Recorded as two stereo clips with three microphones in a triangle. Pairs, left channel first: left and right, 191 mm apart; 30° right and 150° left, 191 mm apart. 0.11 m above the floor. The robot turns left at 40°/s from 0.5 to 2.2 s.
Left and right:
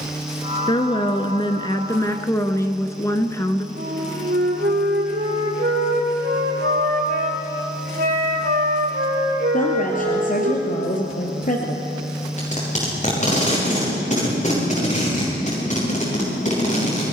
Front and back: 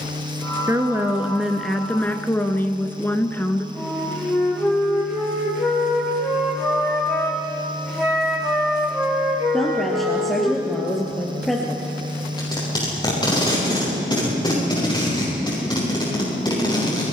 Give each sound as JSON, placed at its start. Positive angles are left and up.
{"t": 0.7, "sound": "a woman speaking", "azimuth_deg": 95, "distance_m": 1.1}
{"t": 3.8, "sound": "a flute", "azimuth_deg": -120, "distance_m": 6.5}
{"t": 9.5, "sound": "a woman speaking", "azimuth_deg": 60, "distance_m": 1.8}
{"t": 12.4, "sound": "tape being pulled", "azimuth_deg": 40, "distance_m": 7.5}